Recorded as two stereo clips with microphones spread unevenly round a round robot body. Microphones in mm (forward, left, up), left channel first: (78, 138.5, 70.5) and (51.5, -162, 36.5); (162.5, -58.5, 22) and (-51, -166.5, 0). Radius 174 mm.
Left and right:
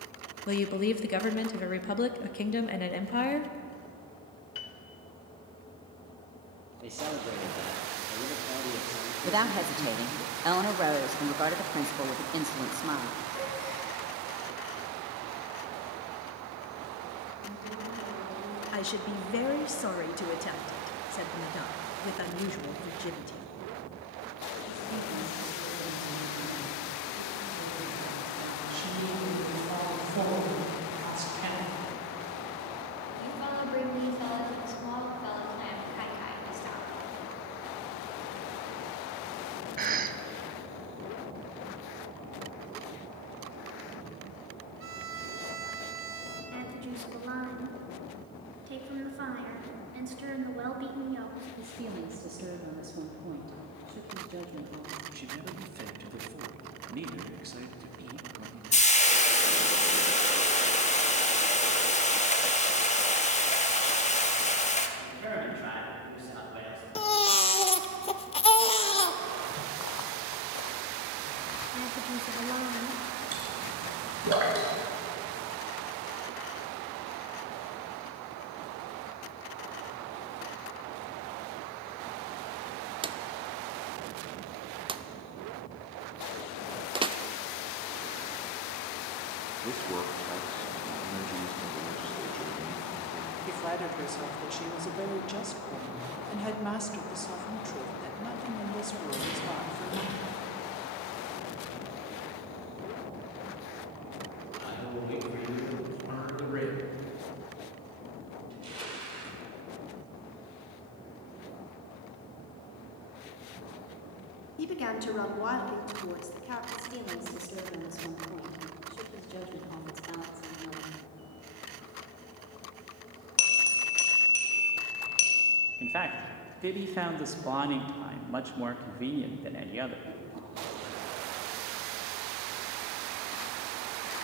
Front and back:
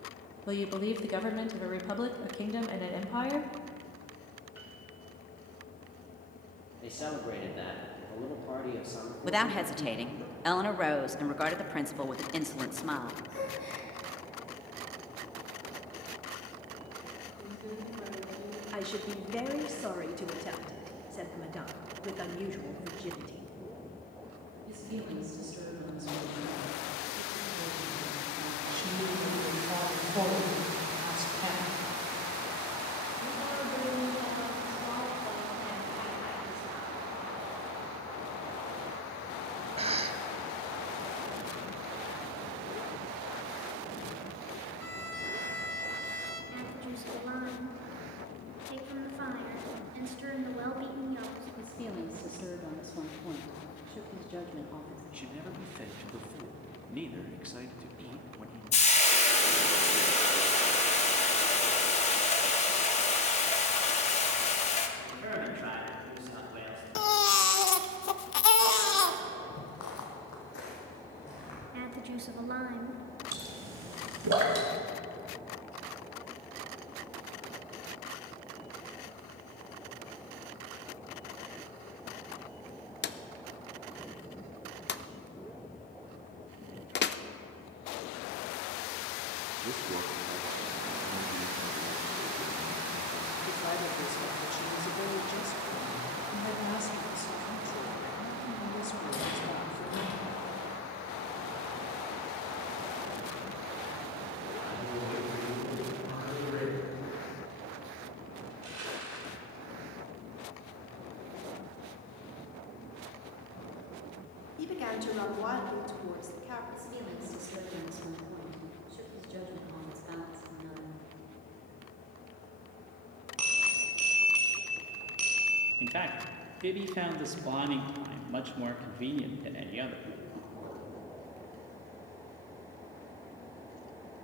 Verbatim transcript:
Will you believe the government of a republic, a kingdom, and an empire? They celebrated that. A little party of some... Without hesitating, Eleanor rose and regarded the principal with an insolent smile. I should be very sorry to attempt it, said Madame, with unusual rigidity. She will fall forward as can. His feelings disturbed on this one point shook his judgment on it. Should never be fed to the full, neither excited to eat or eat. German tribe, New South Wales. Messages of alarm. This work helps energy from the legislature. The flight of this felt that she was a very just woman and had mastered the solemn truth that nothing in this world is not for me. I will give you the honor of the river. He began to run wildly towards the carpet's feelings disturbed on this one point. Judgment on its balance and knowing. In fact, Bibby found the spawning time much more convenient than any other.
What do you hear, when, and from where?
0.5 s a woman speaking: 90° left, 0.7 m
4.5 s a piano: 120° left, 0.6 m
6.8 s a man speaking: 40° right, 1.4 m
9.2 s a woman speaking: 75° right, 0.6 m
13.3 s a gasp: 80° left, 6.5 m
17.4 s a woman speaking: 80° right, 5.5 m
18.7 s a woman speaking: 120° left, 0.7 m
24.7 s a woman speaking: 140° right, 6 m
28.7 s a woman speaking: 85° right, 4 m
33.2 s a woman speaking: 100° left, 2.5 m
39.8 s a cough: 115° right, 0.7 m
44.8 s a violin: 55° right, 1.9 m
46.5 s a woman speaking: 135° right, 1.5 m
51.6 s a woman speaking: 60° right, 1.2 m
55.1 s a man speaking: 80° right, 1.3 m
58.7 s frying: 40° left, 1.0 m
65.0 s a man speaking: 150° right, 5.5 m
67.0 s a baby crying: 15° left, 0.5 m
69.5 s footsteps: 45° left, 1.5 m; by 71.6 s 100° left, 2.5 m
71.7 s a woman speaking: 155° right, 0.8 m
73.3 s a pop: 145° right, 2 m
83.0 s a drawer: 25° right, 0.7 m
89.6 s a man speaking: straight behind, 0.8 m
93.5 s a woman speaking: 10° right, 1.8 m
99.0 s a rattle: 35° left, 3.5 m
104.5 s a man speaking: 60° left, 4 m
108.5 s crushing: 165° right, 1.9 m
114.6 s a woman speaking: 45° left, 1.4 m
116.7 s a woman speaking: 160° left, 1.6 m
123.4 s a bell: 115° left, 1.2 m
125.8 s a man speaking: 160° right, 0.9 m
130.1 s knocking: 120° right, 4.5 m